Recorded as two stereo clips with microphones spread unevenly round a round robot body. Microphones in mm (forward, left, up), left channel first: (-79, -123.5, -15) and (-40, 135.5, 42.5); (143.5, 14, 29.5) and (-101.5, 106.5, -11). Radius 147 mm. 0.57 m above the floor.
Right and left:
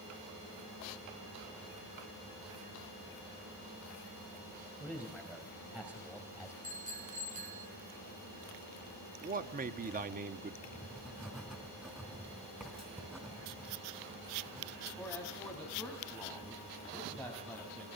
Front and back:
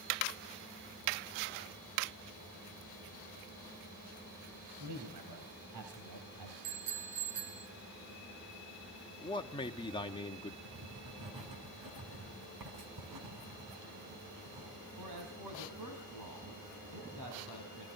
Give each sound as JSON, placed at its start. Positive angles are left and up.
{"t": 4.8, "sound": "a man speaking", "azimuth_deg": 170, "distance_m": 3.0}
{"t": 6.6, "sound": "a bicycle bell", "azimuth_deg": 145, "distance_m": 5.5}
{"t": 9.2, "sound": "a man speaking", "azimuth_deg": 45, "distance_m": 0.8}
{"t": 10.7, "sound": "writing", "azimuth_deg": 170, "distance_m": 3.5}
{"t": 15.0, "sound": "a man speaking", "azimuth_deg": 180, "distance_m": 4.0}